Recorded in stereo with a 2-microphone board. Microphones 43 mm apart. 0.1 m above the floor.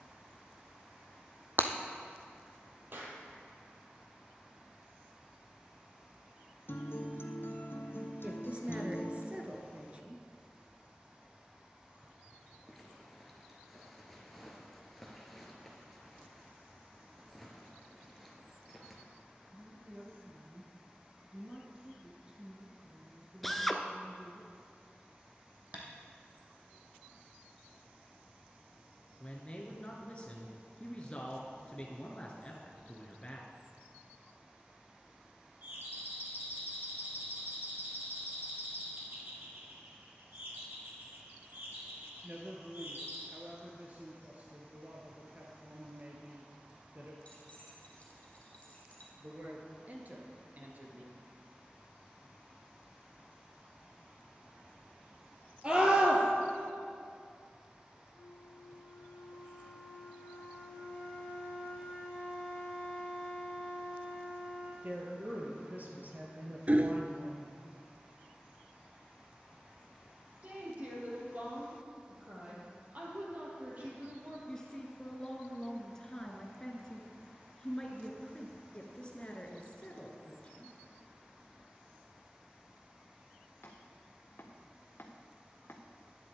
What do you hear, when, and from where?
1.6 s breaking glass: 55° right (ahead or behind), 0.9 m
2.9 s a clap: 50° right (ahead or behind), 2 m
6.7 s a guitar: 60° left (ahead or behind), 1.0 m
8.2 s a woman speaking: 30° right (ahead or behind), 1.2 m
12.7 s a zipper: centre (ahead or behind), 1.9 m
19.5 s a woman speaking: 20° right (ahead or behind), 1.3 m
23.4 s a drill: centre (ahead or behind), 0.6 m
25.7 s tapping: 30° right (ahead or behind), 1.9 m
29.2 s a man speaking: 25° left (ahead or behind), 1.5 m
35.6 s a doorbell: 50° right (ahead or behind), 3 m
42.2 s a man speaking: 35° right (ahead or behind), 1.4 m
47.2 s keys jangling: 30° left (ahead or behind), 3 m
49.2 s a man speaking: 40° right (ahead or behind), 1.8 m
55.6 s a scream: 25° right (ahead or behind), 2 m
58.1 s a flute: 5° left (ahead or behind), 3.5 m
64.8 s a woman speaking: 40° right (ahead or behind), 2 m
66.7 s hammering: 35° right (ahead or behind), 0.5 m
70.4 s a woman speaking: 40° right (ahead or behind), 3.5 m
74.5 s a woman speaking: 15° left (ahead or behind), 1.4 m
78.7 s a woman speaking: 25° left (ahead or behind), 1.5 m
83.6 s chopping: 55° left (ahead or behind), 1.6 m